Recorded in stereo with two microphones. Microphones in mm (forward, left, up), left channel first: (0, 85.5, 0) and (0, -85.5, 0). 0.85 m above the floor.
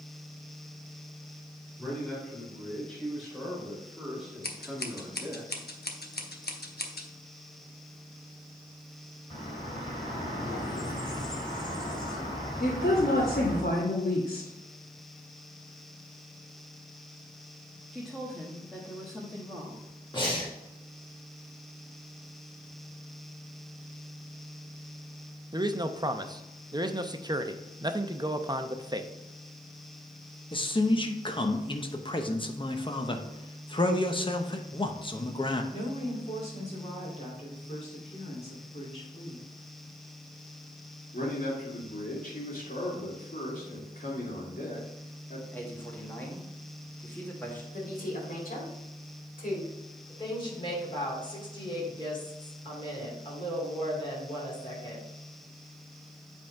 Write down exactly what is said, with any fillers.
Running up to the bridge, he was startled at first and coming on deck. It does not signify in the least. She told him that there was something wrong. There is no promise. There is no security. Nothing to go upon but faith. As soon as you come into the presence of my father, throw yourself at once on the ground. No reinforcements arrived after the first appearance of the British fleet. Running up to the bridge, he was startled at first and coming on deck. eighteen forty-nine, defeated by the beauty of nature. Two. The thing should make about sixty-eight discs a minute, a little more than one a second.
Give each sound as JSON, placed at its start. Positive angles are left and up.
{"t": 1.8, "sound": "a man speaking", "side_deg": 5, "distance_m": 3.5}
{"t": 4.4, "sound": "scissors", "side_deg": 85, "distance_m": 0.9}
{"t": 9.3, "sound": "a bird", "side_deg": 30, "distance_m": 3.5}
{"t": 12.6, "sound": "a woman speaking", "side_deg": 70, "distance_m": 1.3}
{"t": 17.9, "sound": "a woman speaking", "side_deg": 0, "distance_m": 1.1}
{"t": 20.1, "sound": "breathing", "side_deg": 30, "distance_m": 1.6}
{"t": 25.5, "sound": "a man speaking", "side_deg": -25, "distance_m": 0.5}
{"t": 30.5, "sound": "a man speaking", "side_deg": 30, "distance_m": 0.7}
{"t": 35.7, "sound": "a woman speaking", "side_deg": 40, "distance_m": 2.5}
{"t": 41.1, "sound": "a man speaking", "side_deg": 60, "distance_m": 2.0}
{"t": 45.5, "sound": "a man speaking", "side_deg": 15, "distance_m": 1.7}
{"t": 47.7, "sound": "a woman speaking", "side_deg": 60, "distance_m": 2.5}
{"t": 50.1, "sound": "a woman speaking", "side_deg": 30, "distance_m": 3.0}